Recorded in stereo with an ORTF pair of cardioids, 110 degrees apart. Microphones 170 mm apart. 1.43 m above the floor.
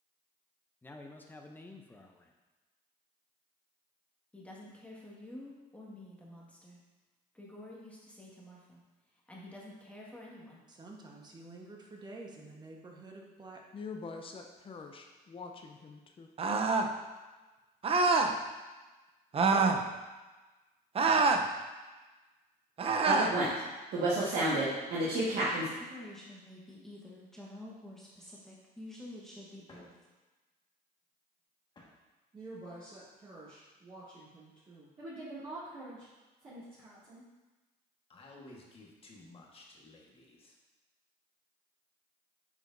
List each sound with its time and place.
0.8 s a man speaking: 10° left, 0.6 m
4.3 s a woman speaking: 10° left, 1.7 m
10.7 s a woman speaking: 25° right, 1.2 m
13.7 s a woman speaking: 35° left, 0.6 m
16.4 s a scream: 35° right, 0.7 m
23.1 s a woman speaking: 70° right, 1.7 m
25.8 s a woman speaking: 5° left, 1.2 m
29.7 s a drawer: 30° left, 1.6 m
32.3 s a woman speaking: 30° right, 3 m
35.0 s a woman speaking: 35° right, 3 m
38.1 s a man speaking: 35° left, 1.5 m